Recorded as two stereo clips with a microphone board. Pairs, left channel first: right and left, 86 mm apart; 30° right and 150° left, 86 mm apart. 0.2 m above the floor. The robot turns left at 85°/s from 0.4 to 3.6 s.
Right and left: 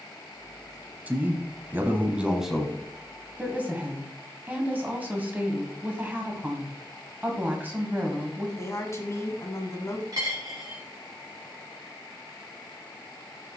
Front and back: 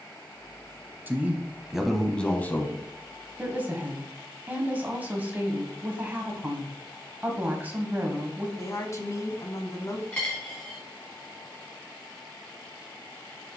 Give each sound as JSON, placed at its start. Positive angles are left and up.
{"t": 1.1, "sound": "a man speaking", "azimuth_deg": 130, "distance_m": 1.1}
{"t": 3.4, "sound": "a woman speaking", "azimuth_deg": 140, "distance_m": 1.6}
{"t": 8.6, "sound": "a woman speaking", "azimuth_deg": -60, "distance_m": 1.4}
{"t": 10.1, "sound": "a dropped coin", "azimuth_deg": 45, "distance_m": 4.0}